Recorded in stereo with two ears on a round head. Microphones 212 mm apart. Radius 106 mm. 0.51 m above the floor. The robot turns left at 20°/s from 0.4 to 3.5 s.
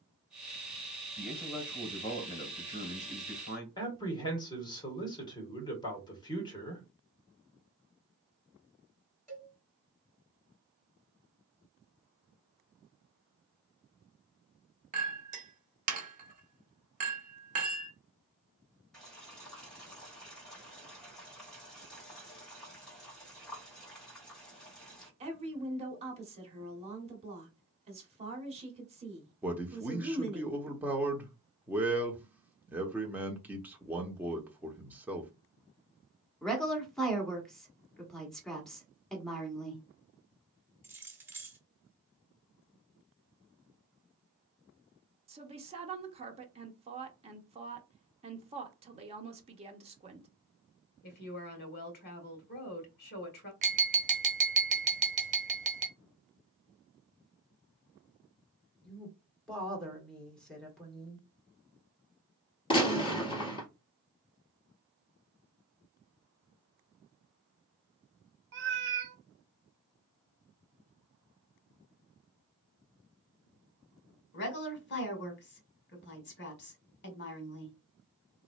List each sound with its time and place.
1.2 s a man speaking: straight behind, 1.9 m; by 3.7 s 135° left, 1.9 m
3.8 s a man speaking: 20° left (ahead or behind), 1.6 m
9.3 s a cowbell: 5° left (ahead or behind), 2.5 m
14.9 s a clink: 35° right (ahead or behind), 0.9 m
18.9 s boiling: centre (ahead or behind), 2.5 m
25.2 s a woman speaking: 25° right (ahead or behind), 1.2 m
29.4 s a man speaking: 5° right (ahead or behind), 0.9 m
36.4 s a woman speaking: centre (ahead or behind), 1.2 m
40.8 s keys jangling: 10° right (ahead or behind), 0.8 m
45.3 s a woman speaking: 25° right (ahead or behind), 0.9 m
51.0 s a woman speaking: 45° left (ahead or behind), 1.6 m
53.6 s tapping: 30° right (ahead or behind), 0.8 m
58.8 s a woman speaking: 5° left (ahead or behind), 1.7 m
62.7 s a gunshot: 20° left (ahead or behind), 1.6 m
68.5 s a cat meowing: 50° right (ahead or behind), 0.5 m
74.3 s a woman speaking: 50° left (ahead or behind), 1.5 m